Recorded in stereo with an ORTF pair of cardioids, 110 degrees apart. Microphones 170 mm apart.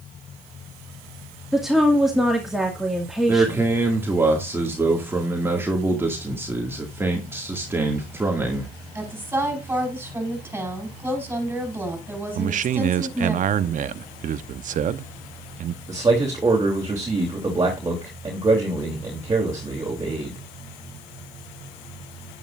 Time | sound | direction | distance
1.5 | a woman speaking | straight ahead | 2 m
3.3 | a man speaking | 15° right | 2 m
8.9 | a woman speaking | 10° right | 5.5 m
12.3 | a man speaking | 50° right | 0.9 m
15.9 | a man speaking | 20° right | 3 m